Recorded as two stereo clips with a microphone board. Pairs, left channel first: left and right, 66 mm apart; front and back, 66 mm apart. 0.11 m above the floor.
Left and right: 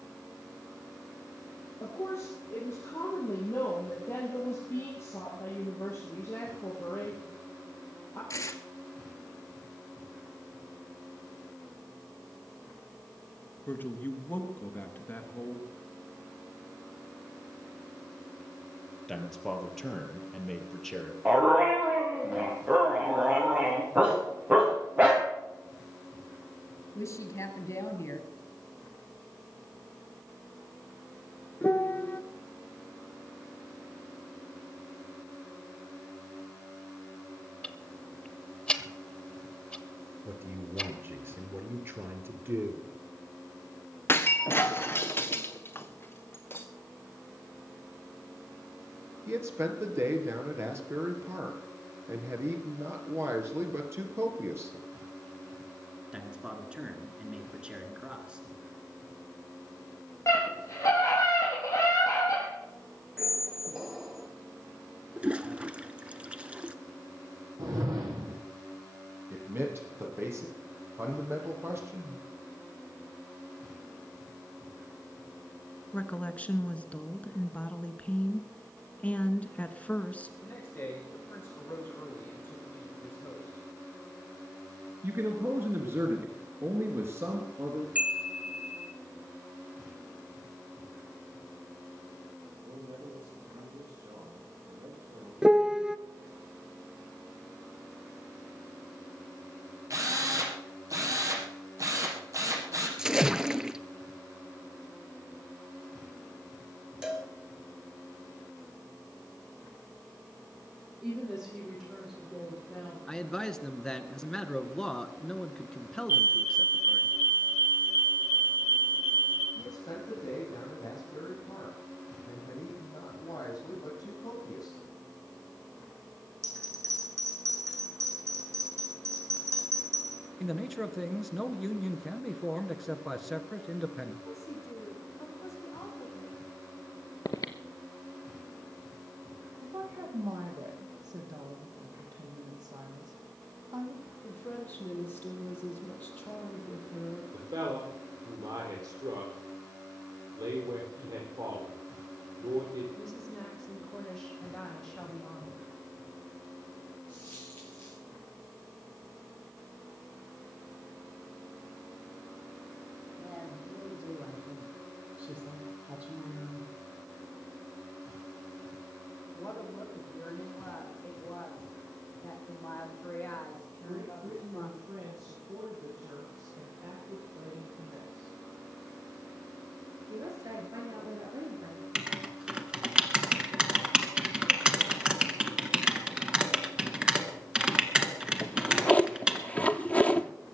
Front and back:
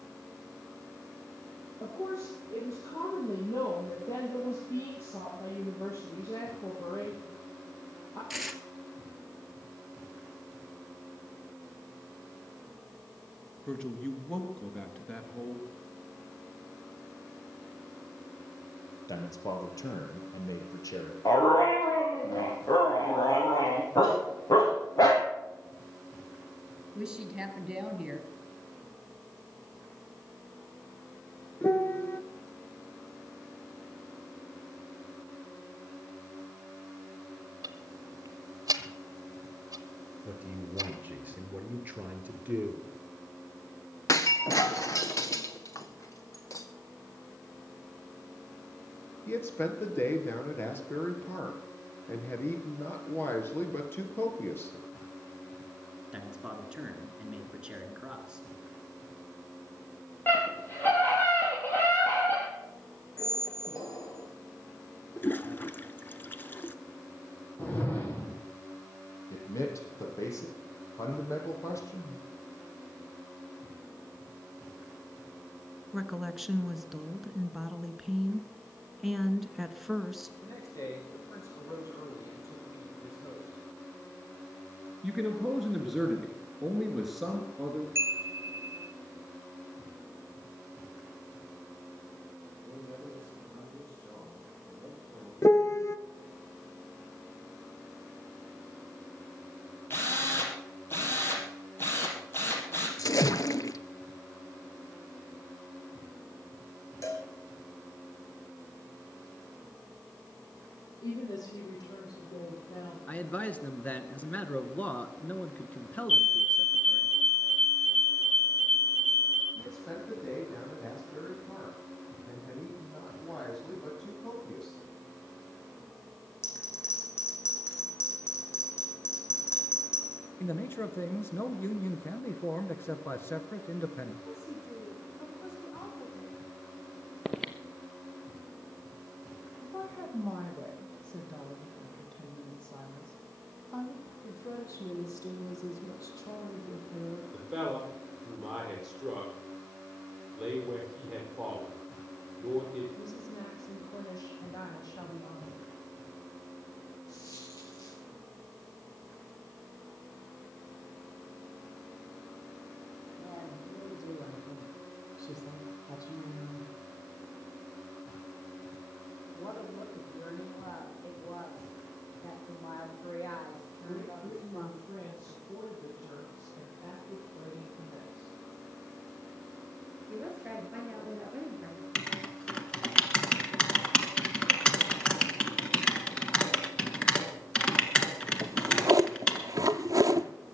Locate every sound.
1.8 s a woman speaking: 40° left, 4.5 m
8.3 s tearing paper: 95° left, 1.3 m
13.7 s a woman speaking: 65° left, 1.7 m
19.1 s a man speaking: 5° left, 2 m
21.2 s a dog barking: 25° right, 5 m
26.9 s a woman speaking: 105° left, 2.5 m
31.6 s a piano: 40° left, 0.6 m
37.6 s ticking: 165° left, 1.0 m
40.2 s a man speaking: 130° right, 2.0 m
44.1 s breaking glass: 35° left, 1.4 m
49.3 s a man speaking: 50° right, 2.5 m
56.1 s a man speaking: 135° right, 1.8 m
60.3 s a scream: 55° left, 4 m
63.2 s a squeak: 5° right, 1.6 m
65.2 s a toilet flushing: 30° right, 0.6 m
67.6 s a whoosh: 65° right, 2.5 m
69.3 s a man speaking: 40° right, 4.5 m
75.9 s a woman speaking: 100° left, 1.1 m
80.4 s a man speaking: 30° left, 7.5 m
85.0 s a man speaking: 95° right, 1.9 m
88.0 s a chime: 150° right, 1.6 m
92.6 s a man speaking: 80° right, 8 m
95.4 s a piano: 15° right, 0.7 m
99.9 s a drill: 55° right, 3.5 m
103.0 s a splash: 10° right, 0.6 m
107.0 s a cowbell: 15° right, 2 m
111.0 s a woman speaking: 5° right, 5.5 m
113.1 s a man speaking: 20° left, 1.1 m
116.1 s a fire alarm: 100° right, 2.5 m
119.5 s a man speaking: 80° left, 4.5 m
126.4 s a bell: 45° right, 4.5 m
130.4 s a man speaking: straight ahead, 1.3 m
134.2 s a woman speaking: 50° left, 7 m
137.2 s breathing: 80° left, 0.8 m
139.6 s a woman speaking: 75° right, 4.5 m
144.2 s a woman speaking: 25° left, 4.5 m
147.3 s a man speaking: 100° right, 5.5 m
152.9 s a woman speaking: 5° left, 6 m
157.1 s a dropped coin: 25° left, 5 m
163.2 s a woman speaking: 20° right, 5.5 m
169.3 s a woman speaking: 25° left, 8 m
173.8 s a woman speaking: 60° right, 6 m
180.1 s a woman speaking: 110° right, 8 m
181.9 s writing: 45° right, 1.5 m
188.4 s a drawer: 155° left, 0.8 m